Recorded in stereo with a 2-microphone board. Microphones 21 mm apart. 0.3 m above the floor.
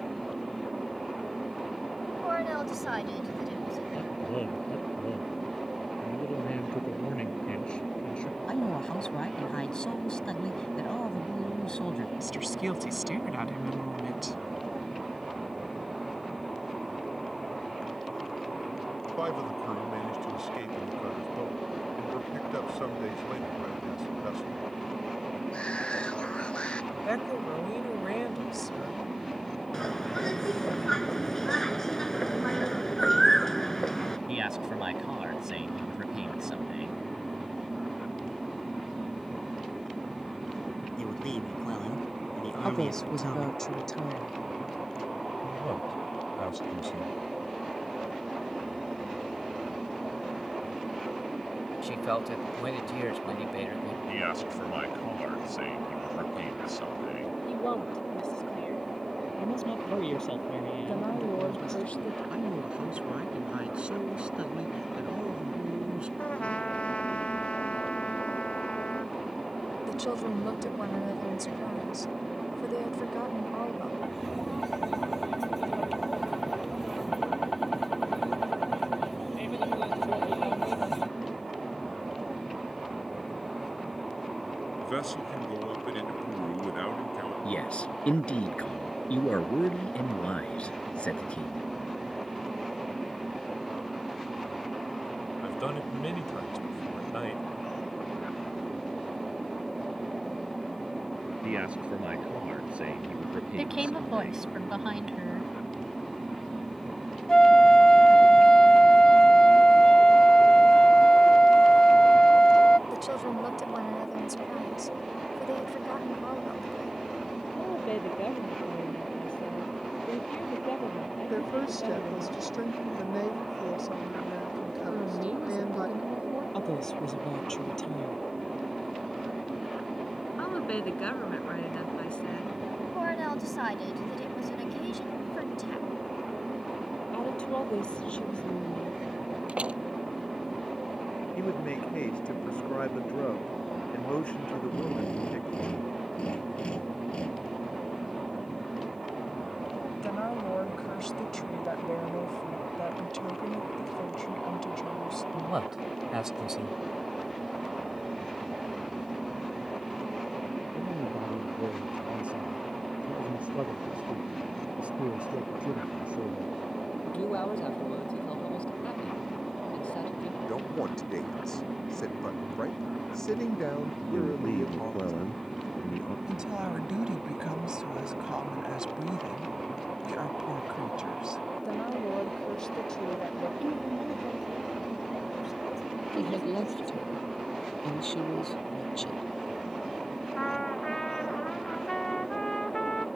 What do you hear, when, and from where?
2.2 s a woman speaking: 15° right (ahead or behind); by 3.8 s 5° right (ahead or behind)
3.9 s a man speaking: 55° left (ahead or behind)
8.5 s a woman speaking: 45° left (ahead or behind)
12.2 s a woman speaking: 5° right (ahead or behind)
19.2 s a man speaking: 20° right (ahead or behind)
25.5 s a shout: 60° left (ahead or behind)
26.9 s a woman speaking: 10° left (ahead or behind)
29.7 s a bird: 20° left (ahead or behind)
34.3 s a man speaking: 30° right (ahead or behind)
41.0 s a man speaking: 30° left (ahead or behind)
42.6 s a woman speaking: 25° left (ahead or behind)
45.4 s a man speaking: 10° left (ahead or behind)
51.8 s a man speaking: centre (ahead or behind)
54.1 s a man speaking: 5° left (ahead or behind)
57.5 s a woman speaking: 40° left (ahead or behind)
59.4 s a man speaking: 30° left (ahead or behind)
60.9 s a woman speaking: 85° left
62.3 s a woman speaking: 60° right (ahead or behind)
66.2 s a trumpet: 85° left
69.8 s a woman speaking: centre (ahead or behind)
74.0 s tapping: centre (ahead or behind)
84.8 s a man speaking: 5° left (ahead or behind)
87.4 s a man speaking: 70° left (ahead or behind)
95.4 s a man speaking: 15° left (ahead or behind)
101.4 s a man speaking: 75° right (ahead or behind)
103.6 s a woman speaking: 25° right (ahead or behind)
107.3 s a flute: 45° left (ahead or behind)
112.9 s a woman speaking: 5° right (ahead or behind)
117.6 s a woman speaking: 55° left (ahead or behind)
121.3 s a woman speaking: 15° right (ahead or behind)
124.9 s a woman speaking: 70° right (ahead or behind)
126.5 s a woman speaking: 25° left (ahead or behind)
130.4 s a woman speaking: 70° left (ahead or behind)
132.9 s a woman speaking: 5° left (ahead or behind)
137.1 s a woman speaking: 60° left (ahead or behind)
139.5 s a door slam: 75° right (ahead or behind)
141.4 s a man speaking: 70° left (ahead or behind)
144.7 s a drill: 60° left (ahead or behind)
150.0 s a woman speaking: 25° left (ahead or behind)
155.3 s a man speaking: 25° right (ahead or behind)
160.7 s a man speaking: 85° right
167.1 s a man speaking: 80° left
170.5 s a man speaking: 25° left (ahead or behind)
174.1 s a man speaking: 70° left (ahead or behind)
176.3 s a woman speaking: 40° right (ahead or behind)
181.6 s a woman speaking: 30° left (ahead or behind)
183.6 s a woman speaking: 15° right (ahead or behind)
186.1 s a woman speaking: 20° left (ahead or behind)
190.4 s a trumpet: 30° left (ahead or behind)